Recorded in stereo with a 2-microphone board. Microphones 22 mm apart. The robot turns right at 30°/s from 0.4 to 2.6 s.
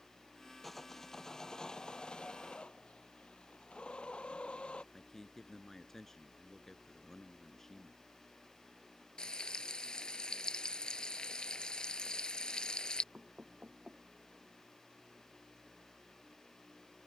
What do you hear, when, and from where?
0.6 s sawing: 5° left; by 4.8 s 65° left
4.9 s a man speaking: 15° left (ahead or behind)
9.2 s frying: 40° left (ahead or behind)
13.1 s knocking: 55° right (ahead or behind)